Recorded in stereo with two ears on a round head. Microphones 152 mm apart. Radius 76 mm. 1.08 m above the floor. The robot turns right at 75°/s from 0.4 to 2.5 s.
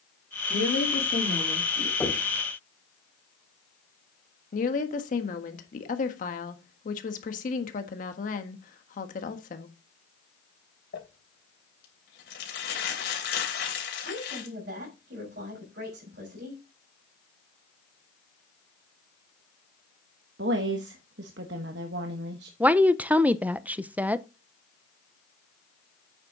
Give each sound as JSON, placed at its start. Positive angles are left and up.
{"t": 0.5, "sound": "a woman speaking", "azimuth_deg": 90, "distance_m": 3.0}
{"t": 2.0, "sound": "knocking", "side_deg": 10, "distance_m": 3.5}
{"t": 4.5, "sound": "a woman speaking", "side_deg": 50, "distance_m": 1.4}
{"t": 10.9, "sound": "crumpling", "side_deg": 65, "distance_m": 3.0}
{"t": 14.0, "sound": "a woman speaking", "side_deg": -60, "distance_m": 5.5}
{"t": 20.4, "sound": "a woman speaking", "side_deg": -70, "distance_m": 1.1}
{"t": 22.6, "sound": "a woman speaking", "side_deg": -10, "distance_m": 0.5}